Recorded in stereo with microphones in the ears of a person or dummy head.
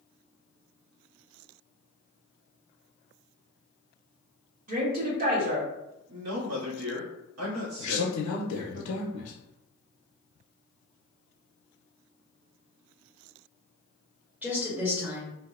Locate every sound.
4.7 s a woman speaking: 40° right (ahead or behind), 0.7 m
6.1 s a man speaking: 75° right (ahead or behind), 1.1 m
7.8 s a man speaking: 90° left, 0.5 m
14.4 s a woman speaking: 10° right (ahead or behind), 0.8 m